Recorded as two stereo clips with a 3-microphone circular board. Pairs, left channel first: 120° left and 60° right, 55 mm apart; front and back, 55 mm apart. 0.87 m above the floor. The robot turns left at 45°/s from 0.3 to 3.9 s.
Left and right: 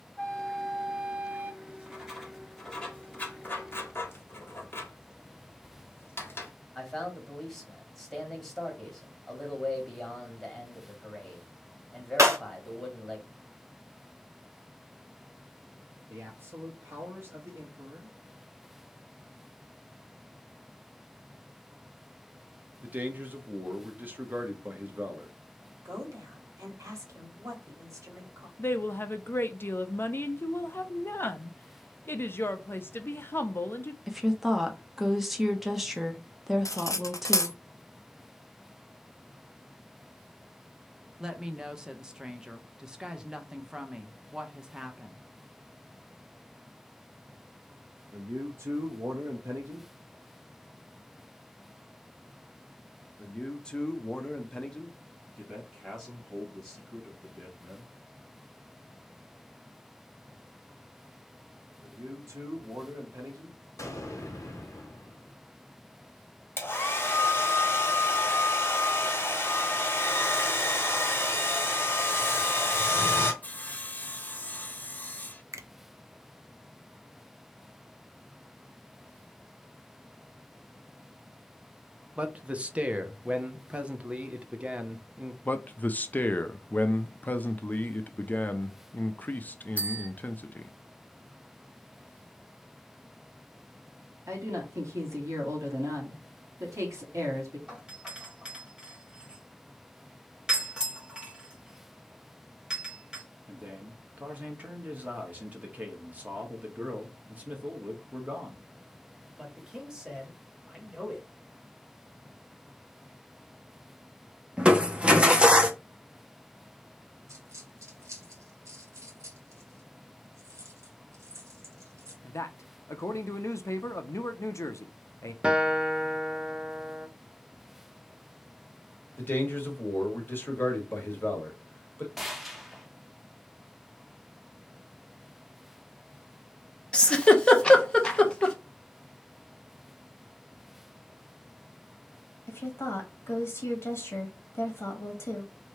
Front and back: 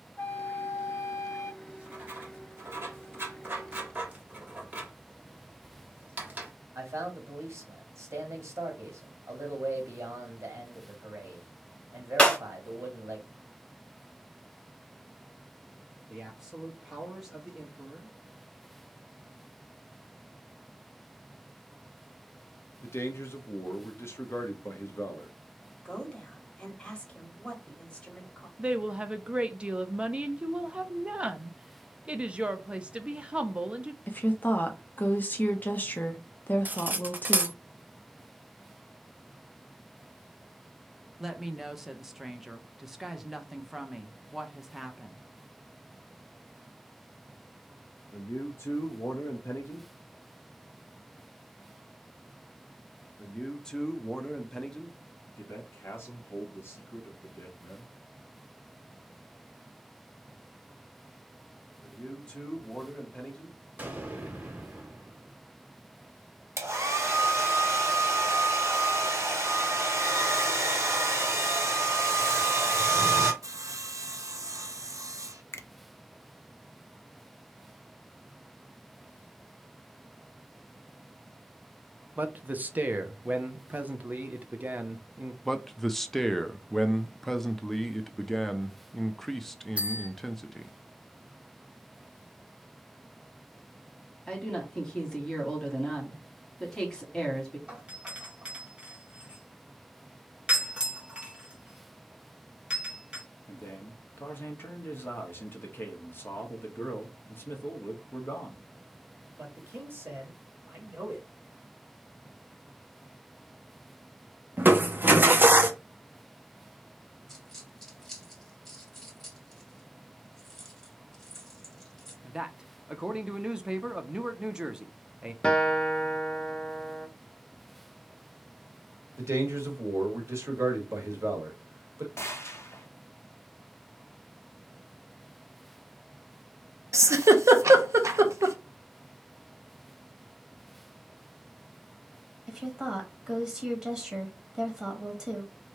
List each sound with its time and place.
0.2 s a flute: 45° left, 0.7 m; by 1.5 s 10° right, 0.7 m
1.6 s writing: 120° right, 1.2 m; by 6.5 s 140° left, 1.2 m
6.8 s a man speaking: 155° right, 1.8 m
12.2 s breaking glass: 70° right, 1.9 m
16.1 s a man speaking: 90° right, 1.0 m
22.8 s a man speaking: 15° right, 0.9 m
25.9 s a woman speaking: 70° right, 1.8 m
28.6 s a woman speaking: 120° left, 0.6 m
34.1 s a woman speaking: 25° left, 0.7 m
36.6 s cutlery clinking: 125° left, 0.5 m
41.2 s a woman speaking: 110° right, 0.6 m
48.1 s a man speaking: 35° right, 0.7 m
53.2 s a man speaking: 65° left, 0.7 m
55.4 s a man speaking: 20° left, 1.4 m
61.8 s a man speaking: 75° right, 1.7 m
63.8 s an explosion: 125° left, 1.2 m
66.6 s a hair dryer: 160° left, 1.3 m
73.4 s sawing: straight behind, 0.5 m
75.5 s a finger snap: 35° right, 0.6 m
82.2 s a man speaking: 125° right, 0.7 m
85.5 s a man speaking: 85° left, 0.5 m
89.8 s a bell: 115° right, 1.3 m
94.3 s a woman speaking: 75° right, 1.8 m
97.7 s a doorbell: 125° right, 1.7 m
103.5 s a man speaking: 15° right, 1.3 m
109.4 s a man speaking: 135° right, 1.5 m
114.6 s crushing: 130° right, 0.8 m
117.3 s a dropped coin: 85° right, 1.6 m
122.2 s a man speaking: 105° left, 0.6 m
125.4 s a guitar: 35° right, 0.5 m
129.2 s a man speaking: 160° left, 1.3 m
132.2 s a gunshot: 25° left, 0.6 m
136.9 s a giggle: 170° right, 0.7 m
142.5 s a woman speaking: 110° left, 1.3 m